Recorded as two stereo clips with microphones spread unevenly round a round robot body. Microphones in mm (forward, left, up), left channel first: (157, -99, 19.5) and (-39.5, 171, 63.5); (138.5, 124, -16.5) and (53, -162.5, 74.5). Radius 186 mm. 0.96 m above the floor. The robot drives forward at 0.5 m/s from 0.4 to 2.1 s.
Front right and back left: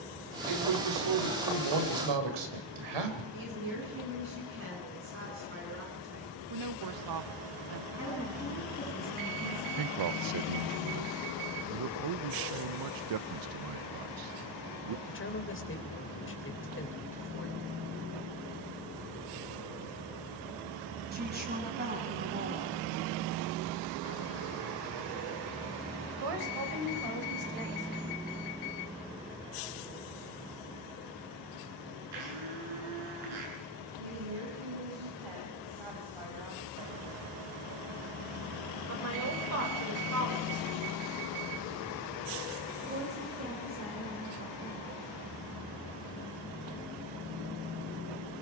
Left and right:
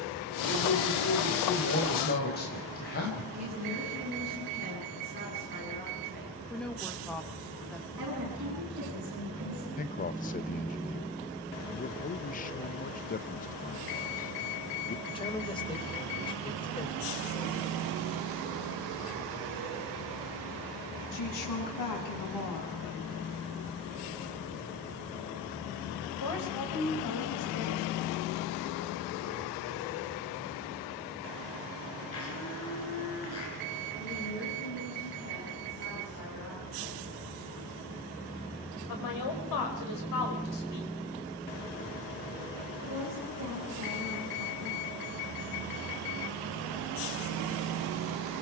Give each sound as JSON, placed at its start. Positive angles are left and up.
{"t": 0.5, "sound": "a man speaking", "azimuth_deg": 125, "distance_m": 3.5}
{"t": 3.3, "sound": "a woman speaking", "azimuth_deg": -175, "distance_m": 9.5}
{"t": 6.5, "sound": "a woman speaking", "azimuth_deg": 150, "distance_m": 1.1}
{"t": 8.0, "sound": "a woman speaking", "azimuth_deg": -150, "distance_m": 8.0}
{"t": 9.8, "sound": "a man speaking", "azimuth_deg": 115, "distance_m": 0.7}
{"t": 15.1, "sound": "a man speaking", "azimuth_deg": 0, "distance_m": 3.5}
{"t": 21.1, "sound": "a woman speaking", "azimuth_deg": 65, "distance_m": 7.5}
{"t": 26.2, "sound": "a woman speaking", "azimuth_deg": 110, "distance_m": 4.5}
{"t": 32.1, "sound": "a blender", "azimuth_deg": 125, "distance_m": 8.5}
{"t": 34.0, "sound": "a woman speaking", "azimuth_deg": 135, "distance_m": 7.0}
{"t": 38.9, "sound": "a woman speaking", "azimuth_deg": 80, "distance_m": 5.5}
{"t": 42.8, "sound": "a woman speaking", "azimuth_deg": -165, "distance_m": 4.5}